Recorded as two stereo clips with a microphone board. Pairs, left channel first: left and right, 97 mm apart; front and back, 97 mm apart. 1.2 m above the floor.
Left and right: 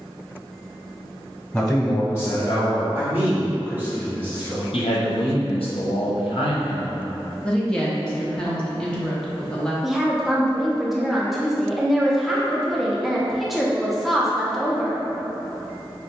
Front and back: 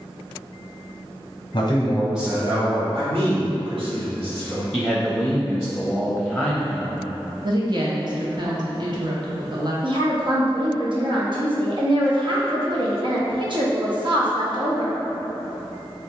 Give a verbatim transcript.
Nothing more was said about what I mean, proceeded Missus Phillips. He had the wing against the wall behind him. But again Mister Pendleton interrupted with a laugh. We had a plum pudding for dinner on Tuesday, and there was half the pudding and a pitcher full of sauce left over.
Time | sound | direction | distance
1.5 | a man speaking | 5° left | 0.9 m
2.9 | a man speaking | 160° right | 1.5 m
4.7 | a man speaking | 90° left | 0.7 m
7.4 | a woman speaking | 170° left | 0.8 m
9.8 | a woman speaking | 175° right | 0.8 m